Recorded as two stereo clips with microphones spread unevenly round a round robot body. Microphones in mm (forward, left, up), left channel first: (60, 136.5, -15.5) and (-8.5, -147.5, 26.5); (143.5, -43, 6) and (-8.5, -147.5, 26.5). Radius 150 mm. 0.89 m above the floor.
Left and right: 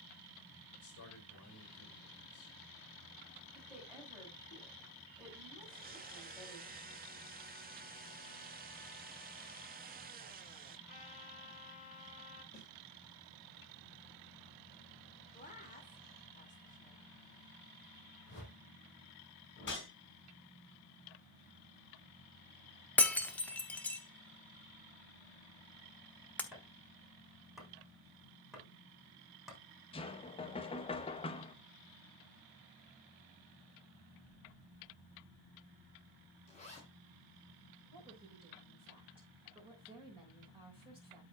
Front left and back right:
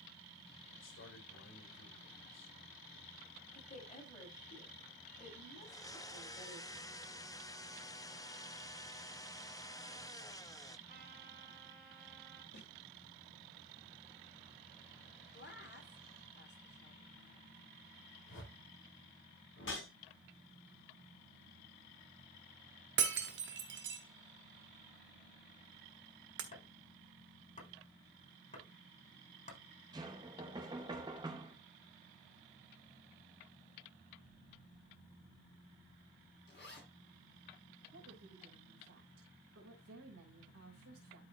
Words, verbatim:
and started running through the woods. If they ever appear, it must be better. Glass? Asked the What would he be doing, in fact, but what very many of our first friends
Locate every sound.
0.8 s a man speaking: 35° left, 3.5 m
3.5 s a woman speaking: 15° right, 7.5 m
5.6 s a blender: 40° right, 0.9 m
10.9 s a trumpet: 150° left, 3 m
12.5 s a snare drum: 10° left, 4 m
15.3 s a woman speaking: 15° left, 3.5 m
18.3 s a whoosh: 20° left, 5 m
19.6 s a whoosh: 20° left, 4.5 m
23.0 s breaking glass: 165° left, 0.7 m
26.5 s chopping: 15° right, 8 m
29.9 s knocking: 140° left, 0.9 m
34.2 s an explosion: 5° left, 4.5 m
36.5 s a zipper: 5° left, 5.5 m
37.9 s a woman speaking: straight behind, 3.5 m